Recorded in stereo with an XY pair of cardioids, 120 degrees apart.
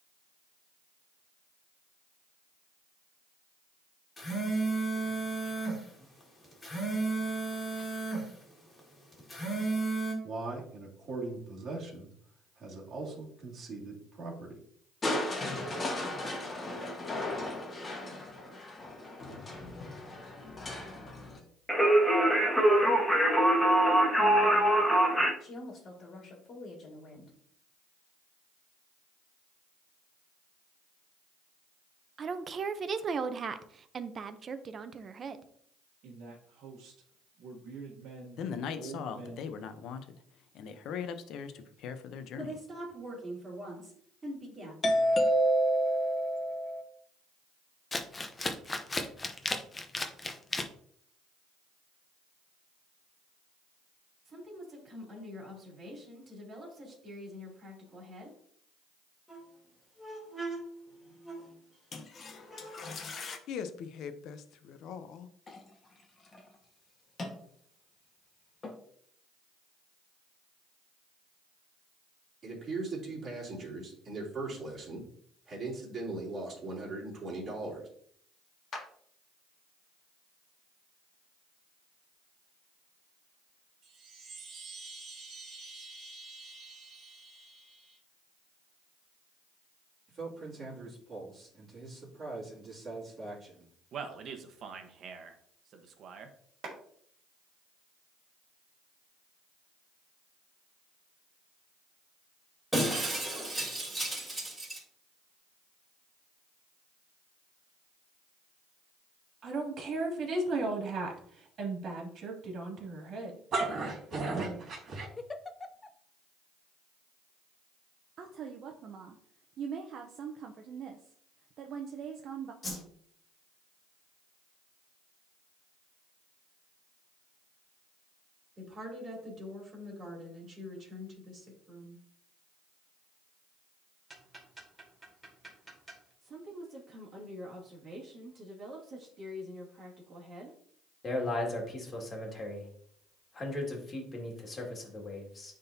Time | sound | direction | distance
4.2 | a phone buzzing | 20° left | 2.5 m
10.2 | a man speaking | 40° right | 2.5 m
15.0 | crushing | 30° left | 1.7 m
21.7 | singing | 5° left | 1.8 m
25.4 | a woman speaking | 40° left | 2.0 m
32.2 | a woman speaking | 35° right | 0.6 m
36.0 | a man speaking | 65° right | 1.3 m
38.4 | a man speaking | 70° left | 0.7 m
42.4 | a woman speaking | 20° right | 3.5 m
44.8 | a doorbell | 30° left | 0.8 m
47.9 | crumpling | 20° left | 0.8 m
54.2 | a woman speaking | 30° right | 3.5 m
59.3 | a squeak | straight ahead | 2.5 m
61.9 | a toilet flushing | 40° left | 0.9 m
63.5 | a woman speaking | 65° left | 0.6 m
65.5 | a clink | 30° left | 1.4 m
72.4 | a man speaking | 35° right | 3 m
78.7 | a clap | 40° left | 1.7 m
83.8 | a chime | 50° right | 3.5 m
90.1 | a man speaking | 30° right | 3 m
93.9 | a man speaking | 50° right | 1.2 m
96.6 | a clap | 65° right | 2.0 m
102.7 | breaking glass | 10° right | 3.5 m
109.4 | a woman speaking | 55° right | 2.5 m
113.5 | a dog barking | 50° right | 3.5 m
115.2 | a giggle | 20° left | 0.6 m
118.2 | a woman speaking | 55° right | 0.7 m
122.6 | a whoosh | 20° left | 1.9 m
128.6 | a woman speaking | 30° right | 3.5 m
134.1 | ticking | 15° right | 2.5 m
136.2 | a woman speaking | 40° right | 2 m
141.0 | a man speaking | 30° left | 2 m